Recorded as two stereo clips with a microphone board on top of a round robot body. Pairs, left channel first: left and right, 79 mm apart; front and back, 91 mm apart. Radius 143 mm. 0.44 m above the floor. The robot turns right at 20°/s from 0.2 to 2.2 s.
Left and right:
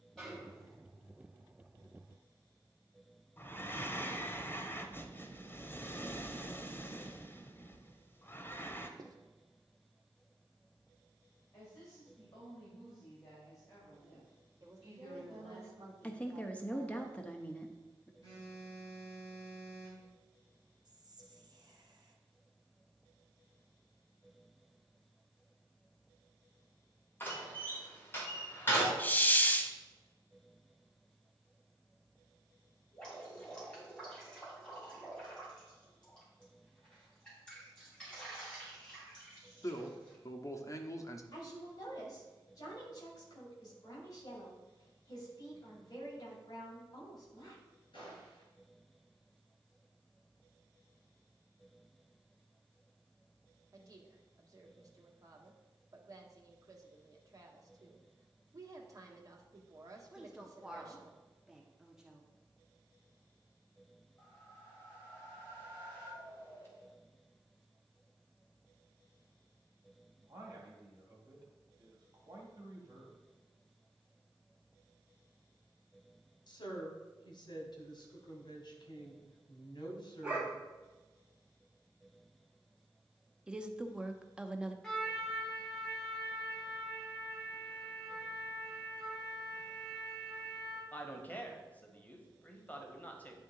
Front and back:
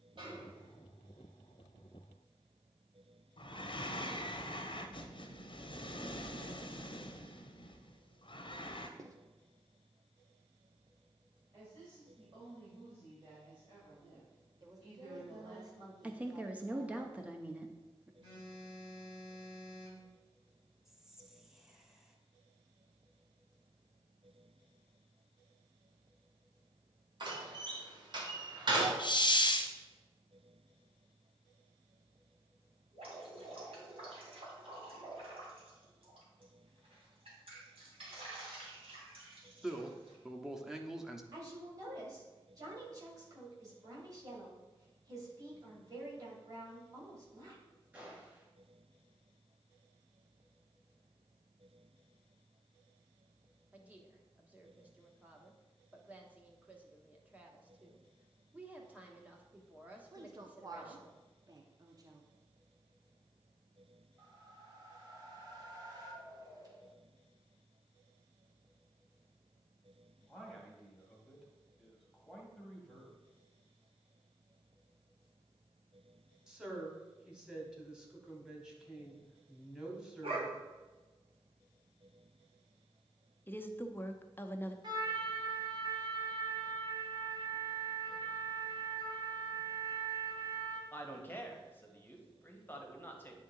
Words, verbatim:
I think there is no doubt that I mean it. Still, though both angles and As you will notice, Johnny Chuck's coat is brownish yellow. His feet are very dark brown, almost black. My dear, observed Mister Micawber, but glancing inquisitively at Travis, too. We have time enough before us for the Please don't consideration. quarrel, begged Ojo. My idea of it is quite the reverse. Sir, he said to the Skookumbench King, note, sir. It is the work of another. "I don't care," said the youth, for he thought it would not take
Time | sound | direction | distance
0.2 | a snare drum | 175° left | 2.5 m
3.4 | breathing | 25° left | 0.8 m
9.0 | writing | 125° right | 0.8 m
11.5 | a woman speaking | 140° left | 3 m
14.6 | a woman speaking | 140° right | 1.9 m
16.0 | a woman speaking | 135° left | 0.8 m
18.2 | a phone buzzing | 135° left | 3 m
20.9 | whispering | 95° right | 1.3 m
27.2 | a door slam | 150° left | 1.8 m
29.0 | a hiss | 25° left | 0.9 m
32.9 | dripping | 170° left | 3 m
39.6 | a man speaking | 100° left | 1.1 m
41.3 | a woman speaking | 135° left | 2.5 m
47.9 | a gunshot | 110° left | 3.5 m
53.7 | a woman speaking | 110° right | 1.5 m
60.1 | a woman speaking | 170° right | 1.0 m
64.2 | a whoosh | 150° left | 2 m
70.2 | a man speaking | 95° right | 1.8 m
76.5 | a woman speaking | 100° left | 1.9 m
80.2 | a dog barking | 165° right | 1.4 m
83.5 | a woman speaking | 25° right | 0.8 m
84.8 | a trumpet | 175° left | 1.5 m
90.9 | a man speaking | 45° left | 1.4 m